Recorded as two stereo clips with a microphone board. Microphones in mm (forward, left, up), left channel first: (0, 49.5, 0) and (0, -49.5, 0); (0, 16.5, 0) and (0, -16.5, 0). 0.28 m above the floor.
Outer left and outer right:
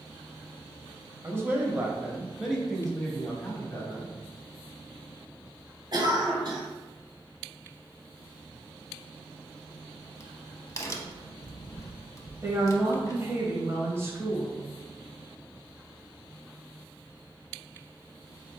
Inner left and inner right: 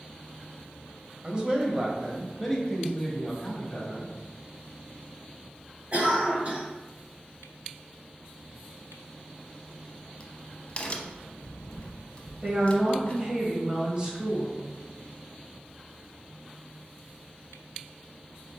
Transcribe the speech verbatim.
I was wearing black then. Many things made me unhappy that night. They are not behaving well in school.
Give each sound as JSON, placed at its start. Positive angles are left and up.
{"t": 1.2, "sound": "a man speaking", "side_deg": -30, "distance_m": 0.9}
{"t": 5.9, "sound": "a cough", "side_deg": -50, "distance_m": 1.6}
{"t": 9.3, "sound": "a crack", "side_deg": 35, "distance_m": 0.6}
{"t": 12.4, "sound": "a woman speaking", "side_deg": -30, "distance_m": 1.3}